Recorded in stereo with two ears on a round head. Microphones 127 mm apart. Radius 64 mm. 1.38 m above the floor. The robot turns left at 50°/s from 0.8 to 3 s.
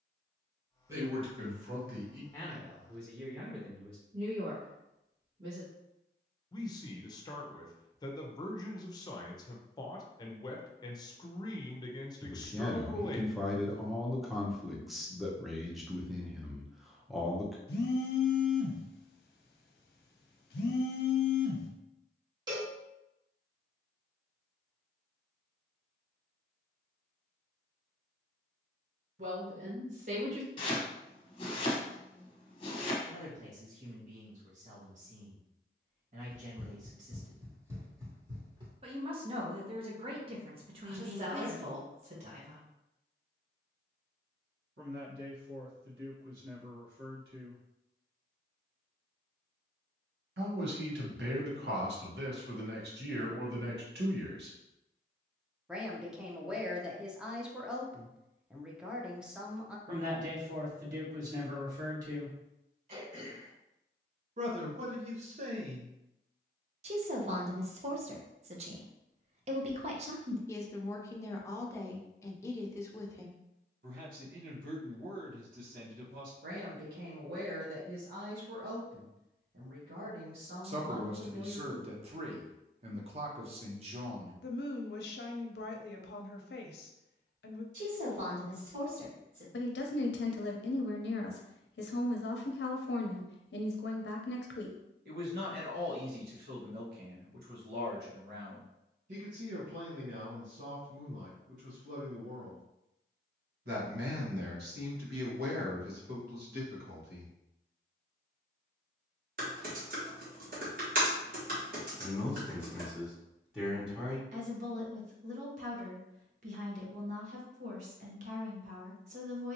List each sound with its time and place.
0.9 s a man speaking: 20° right, 1.7 m; by 2.2 s 85° right, 1.7 m
2.3 s a man speaking: 15° left, 0.7 m; by 4.0 s 15° right, 0.7 m
4.1 s a woman speaking: 85° right, 1.6 m
6.5 s a man speaking: 30° left (ahead or behind), 0.7 m
12.2 s a man speaking: centre (ahead or behind), 0.7 m
17.7 s a phone buzzing: 80° left, 0.7 m
22.5 s a cowbell: 30° right (ahead or behind), 1.3 m
29.2 s a woman speaking: 55° right (ahead or behind), 1.5 m
30.6 s chopping: 35° left (ahead or behind), 0.9 m
33.0 s a man speaking: 55° right (ahead or behind), 1.8 m
36.3 s running footsteps: 10° left (ahead or behind), 1.4 m; by 38.7 s 35° right (ahead or behind), 1.9 m
38.8 s a woman speaking: 40° right (ahead or behind), 0.9 m
40.8 s a woman speaking: 50° right (ahead or behind), 1.3 m
44.8 s a man speaking: 90° right, 1.5 m
50.4 s a man speaking: 85° right, 1.3 m
55.7 s a woman speaking: 5° right (ahead or behind), 0.7 m
59.9 s a man speaking: 60° right (ahead or behind), 1.6 m
62.9 s throat clearing: 55° right (ahead or behind), 1.7 m
64.4 s a man speaking: 50° right (ahead or behind), 0.8 m
66.8 s a woman speaking: 45° right (ahead or behind), 0.8 m
70.5 s a woman speaking: 20° left (ahead or behind), 0.6 m
73.8 s a man speaking: 65° right (ahead or behind), 1.1 m
76.4 s a woman speaking: 75° right (ahead or behind), 1.1 m
80.6 s a man speaking: 45° right (ahead or behind), 0.8 m
84.4 s a woman speaking: 80° left, 0.7 m
87.7 s a woman speaking: 65° right (ahead or behind), 2.0 m
89.5 s a woman speaking: 90° left, 0.7 m
95.0 s a man speaking: 75° right (ahead or behind), 1.3 m
99.1 s a man speaking: 60° right (ahead or behind), 1.1 m
103.7 s a man speaking: 75° right (ahead or behind), 1.4 m
109.4 s typing on a keyboard: 65° right (ahead or behind), 1.5 m
112.0 s a man speaking: 5° right (ahead or behind), 1.1 m
114.3 s a woman speaking: 55° right (ahead or behind), 1.0 m